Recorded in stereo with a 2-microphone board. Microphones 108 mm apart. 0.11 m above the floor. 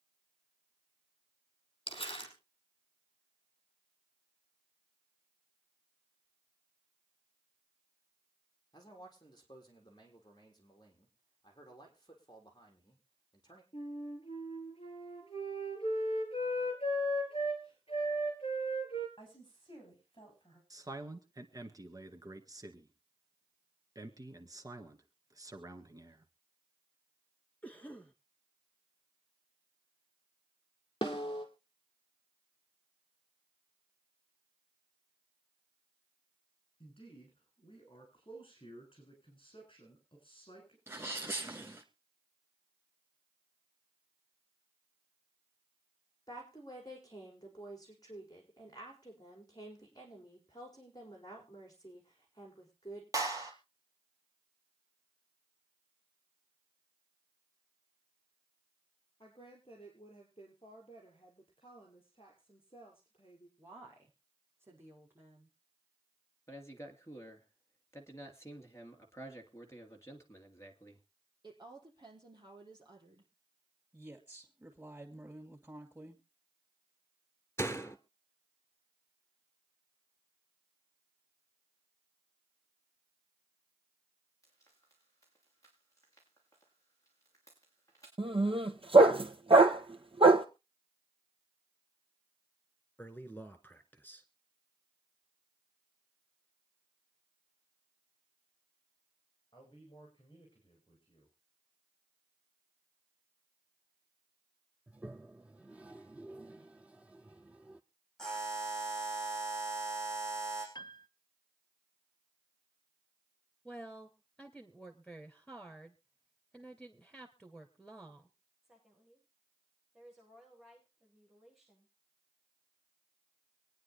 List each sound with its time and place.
1.9 s crumpling: 55° left (ahead or behind), 4.5 m
8.7 s a man speaking: 40° left (ahead or behind), 4.5 m
13.7 s a flute: 60° left (ahead or behind), 6 m
19.2 s a woman speaking: 45° left (ahead or behind), 9.5 m
20.7 s a man speaking: 35° right (ahead or behind), 1.7 m
27.6 s a cough: 15° left (ahead or behind), 1.8 m
31.0 s a snare drum: 45° left (ahead or behind), 3 m
36.8 s a man speaking: 50° left (ahead or behind), 9 m
40.9 s a sneeze: 25° right (ahead or behind), 1.4 m
46.3 s a woman speaking: 35° left (ahead or behind), 6 m
53.1 s a clap: 30° right (ahead or behind), 3 m
59.2 s a woman speaking: 55° left (ahead or behind), 7 m
63.6 s a woman speaking: 20° right (ahead or behind), 5.5 m
66.5 s a man speaking: 25° left (ahead or behind), 2.5 m
71.4 s a woman speaking: 40° right (ahead or behind), 4 m
73.9 s a woman speaking: 20° right (ahead or behind), 2 m
77.6 s a door slam: 20° left (ahead or behind), 1.1 m
84.4 s frying: 30° left (ahead or behind), 6.5 m
88.2 s a dog barking: 55° right (ahead or behind), 1.5 m
93.0 s a man speaking: 15° left (ahead or behind), 1.6 m
99.5 s a man speaking: 45° left (ahead or behind), 7 m
104.9 s a toilet flushing: 15° right (ahead or behind), 1.0 m
108.2 s a buzzer: 5° left (ahead or behind), 6 m
110.8 s a piano: 40° left (ahead or behind), 0.7 m
113.7 s a woman speaking: 5° left (ahead or behind), 1.6 m
118.6 s a woman speaking: centre (ahead or behind), 9 m